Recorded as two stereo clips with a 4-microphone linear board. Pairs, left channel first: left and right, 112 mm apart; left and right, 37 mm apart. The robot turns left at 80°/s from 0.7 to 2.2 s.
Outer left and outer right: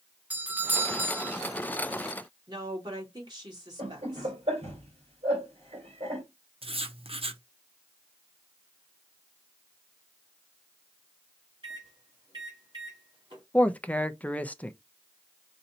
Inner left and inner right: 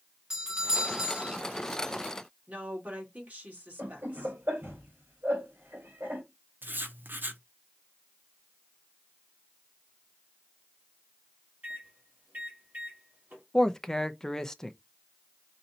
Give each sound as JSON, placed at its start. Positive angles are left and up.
{"t": 0.3, "sound": "a doorbell", "side_deg": -15, "distance_m": 1.0}
{"t": 2.5, "sound": "a woman speaking", "side_deg": -40, "distance_m": 2.5}
{"t": 3.8, "sound": "laughter", "side_deg": -65, "distance_m": 2.5}
{"t": 6.6, "sound": "writing", "side_deg": -60, "distance_m": 0.8}
{"t": 11.6, "sound": "a microwave", "side_deg": -45, "distance_m": 2.5}
{"t": 13.5, "sound": "a man speaking", "side_deg": 15, "distance_m": 0.5}